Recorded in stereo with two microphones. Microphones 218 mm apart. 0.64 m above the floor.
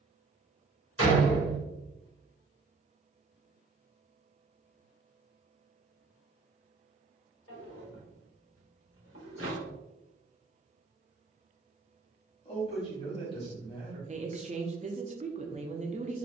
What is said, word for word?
Oh, but you know that doesn't matter. They exchange visits frequently when the duties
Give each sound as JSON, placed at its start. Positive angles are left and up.
{"t": 1.0, "sound": "a door slam", "side_deg": 70, "distance_m": 1.7}
{"t": 7.5, "sound": "a drawer", "side_deg": 70, "distance_m": 1.2}
{"t": 12.4, "sound": "a man speaking", "side_deg": 25, "distance_m": 1.9}
{"t": 14.1, "sound": "a woman speaking", "side_deg": -30, "distance_m": 0.6}